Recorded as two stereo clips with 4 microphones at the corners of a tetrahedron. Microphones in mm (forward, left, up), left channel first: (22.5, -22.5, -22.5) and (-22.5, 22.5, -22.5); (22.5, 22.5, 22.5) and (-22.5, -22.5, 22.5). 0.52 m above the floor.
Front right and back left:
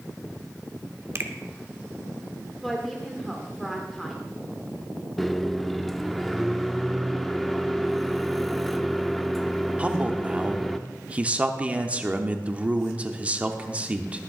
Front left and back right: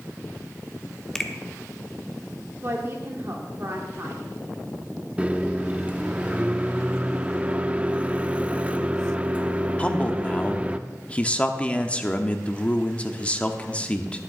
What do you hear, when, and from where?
1.1 s a finger snap: 125° left, 0.9 m
2.6 s a woman speaking: 130° right, 1.5 m
5.2 s a microwave: 130° right, 0.5 m
9.8 s a man speaking: 95° left, 0.9 m